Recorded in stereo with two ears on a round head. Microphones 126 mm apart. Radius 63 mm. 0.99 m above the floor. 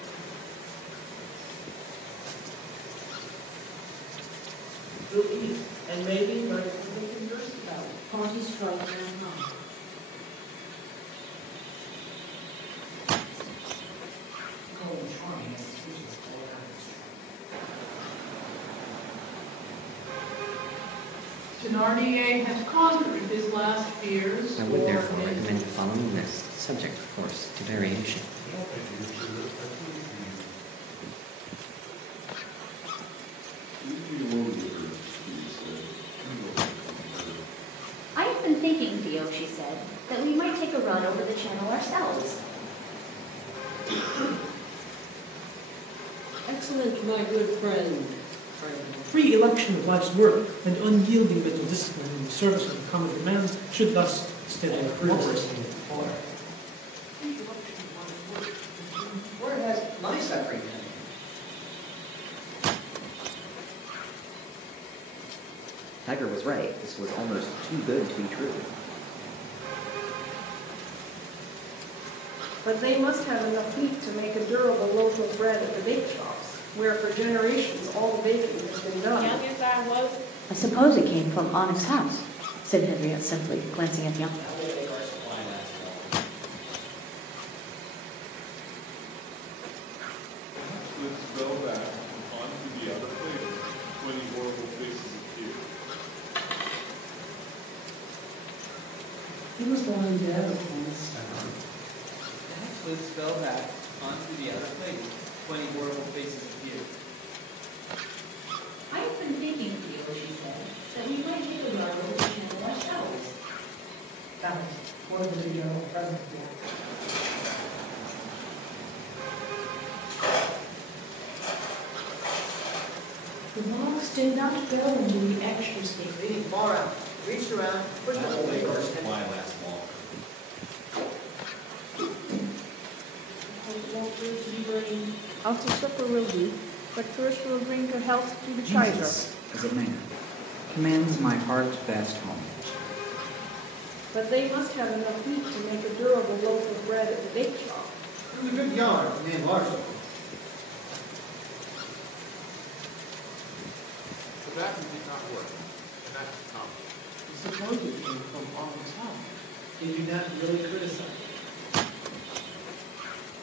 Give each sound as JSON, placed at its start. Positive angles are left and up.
{"t": 5.1, "sound": "a woman speaking", "side_deg": -5, "distance_m": 3.5}
{"t": 6.8, "sound": "a woman speaking", "side_deg": -50, "distance_m": 2.5}
{"t": 8.1, "sound": "a woman speaking", "side_deg": -65, "distance_m": 2.0}
{"t": 14.7, "sound": "a man speaking", "side_deg": -55, "distance_m": 3.0}
{"t": 21.6, "sound": "a woman speaking", "side_deg": -60, "distance_m": 2.5}
{"t": 24.6, "sound": "a man speaking", "side_deg": -70, "distance_m": 0.7}
{"t": 28.3, "sound": "a man speaking", "side_deg": 10, "distance_m": 3.0}
{"t": 33.8, "sound": "a man speaking", "side_deg": -45, "distance_m": 1.4}
{"t": 38.1, "sound": "a woman speaking", "side_deg": -20, "distance_m": 1.8}
{"t": 43.9, "sound": "a cough", "side_deg": -40, "distance_m": 3.5}
{"t": 46.5, "sound": "a woman speaking", "side_deg": -40, "distance_m": 1.2}
{"t": 49.1, "sound": "a man speaking", "side_deg": -55, "distance_m": 1.0}
{"t": 54.7, "sound": "a man speaking", "side_deg": -45, "distance_m": 3.5}
{"t": 57.2, "sound": "a man speaking", "side_deg": 0, "distance_m": 3.0}
{"t": 59.4, "sound": "a man speaking", "side_deg": 0, "distance_m": 2.5}
{"t": 66.0, "sound": "a man speaking", "side_deg": 0, "distance_m": 0.5}
{"t": 72.7, "sound": "a woman speaking", "side_deg": -25, "distance_m": 1.4}
{"t": 79.2, "sound": "a woman speaking", "side_deg": 50, "distance_m": 0.8}
{"t": 80.5, "sound": "a woman speaking", "side_deg": 15, "distance_m": 0.7}
{"t": 84.4, "sound": "a man speaking", "side_deg": -5, "distance_m": 2.5}
{"t": 90.6, "sound": "a man speaking", "side_deg": -25, "distance_m": 1.5}
{"t": 96.3, "sound": "a dropped coin", "side_deg": 15, "distance_m": 0.9}
{"t": 99.6, "sound": "a woman speaking", "side_deg": -25, "distance_m": 3.5}
{"t": 102.5, "sound": "a man speaking", "side_deg": -15, "distance_m": 1.3}
{"t": 108.9, "sound": "a woman speaking", "side_deg": -45, "distance_m": 2.0}
{"t": 114.4, "sound": "a man speaking", "side_deg": -40, "distance_m": 1.8}
{"t": 116.7, "sound": "cutlery clinking", "side_deg": 30, "distance_m": 1.1}
{"t": 123.5, "sound": "a woman speaking", "side_deg": -55, "distance_m": 2.5}
{"t": 126.2, "sound": "a man speaking", "side_deg": -10, "distance_m": 2.5}
{"t": 128.1, "sound": "a man speaking", "side_deg": -30, "distance_m": 3.5}
{"t": 130.9, "sound": "tape being pulled", "side_deg": -85, "distance_m": 1.4}
{"t": 133.5, "sound": "a woman speaking", "side_deg": -20, "distance_m": 3.0}
{"t": 135.4, "sound": "a woman speaking", "side_deg": -25, "distance_m": 0.5}
{"t": 138.6, "sound": "a man speaking", "side_deg": -15, "distance_m": 0.9}
{"t": 144.1, "sound": "a woman speaking", "side_deg": -30, "distance_m": 1.3}
{"t": 148.3, "sound": "a man speaking", "side_deg": -80, "distance_m": 2.0}
{"t": 154.5, "sound": "a man speaking", "side_deg": 25, "distance_m": 0.9}
{"t": 157.3, "sound": "a woman speaking", "side_deg": -15, "distance_m": 1.4}
{"t": 159.8, "sound": "a man speaking", "side_deg": -70, "distance_m": 2.0}